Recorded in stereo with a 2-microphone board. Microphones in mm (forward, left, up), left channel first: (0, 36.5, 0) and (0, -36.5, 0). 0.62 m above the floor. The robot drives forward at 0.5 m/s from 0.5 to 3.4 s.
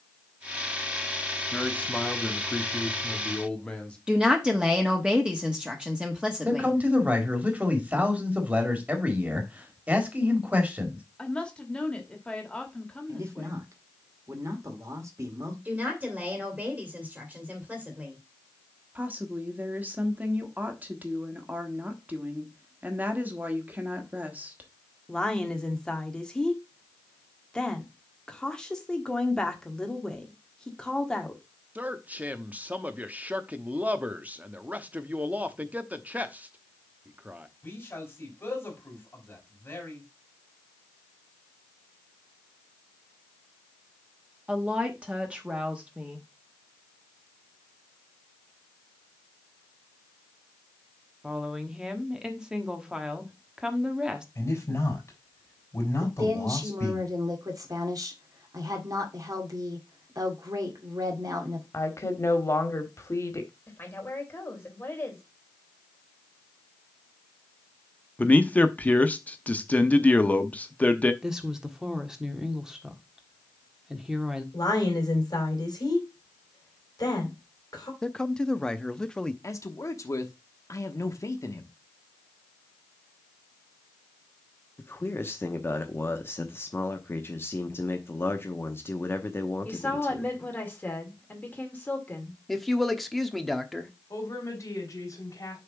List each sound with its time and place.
1.5 s a man speaking: 20° left (ahead or behind), 1.0 m; by 4.0 s 15° left (ahead or behind), 1.4 m
4.1 s a woman speaking: 10° right (ahead or behind), 1.1 m
6.5 s a man speaking: 20° right (ahead or behind), 1.9 m
11.2 s a woman speaking: 15° left (ahead or behind), 1.4 m
13.1 s a man speaking: 45° right (ahead or behind), 1.8 m
15.7 s a woman speaking: 20° right (ahead or behind), 1.9 m
18.9 s a woman speaking: 25° right (ahead or behind), 1.3 m
25.1 s a woman speaking: 10° left (ahead or behind), 1.4 m
31.8 s a man speaking: 20° right (ahead or behind), 0.7 m
37.6 s a man speaking: 35° left (ahead or behind), 3.5 m
44.5 s a woman speaking: 15° right (ahead or behind), 1.1 m
51.2 s a woman speaking: 10° right (ahead or behind), 1.2 m
54.4 s a man speaking: 40° left (ahead or behind), 3.5 m
56.0 s a woman speaking: 60° right (ahead or behind), 1.7 m
61.7 s a woman speaking: 45° left (ahead or behind), 1.4 m
63.7 s a woman speaking: 35° left (ahead or behind), 3 m
68.2 s a man speaking: 20° left (ahead or behind), 0.8 m
71.2 s a woman speaking: 10° right (ahead or behind), 1.2 m
74.5 s a woman speaking: 70° left (ahead or behind), 3 m
78.0 s a man speaking: 10° left (ahead or behind), 0.5 m
79.4 s a man speaking: 45° left (ahead or behind), 1.0 m
84.8 s a man speaking: 35° left (ahead or behind), 0.8 m
89.7 s a woman speaking: 25° left (ahead or behind), 2 m
92.5 s a man speaking: centre (ahead or behind), 0.9 m
94.1 s a woman speaking: 45° left (ahead or behind), 3 m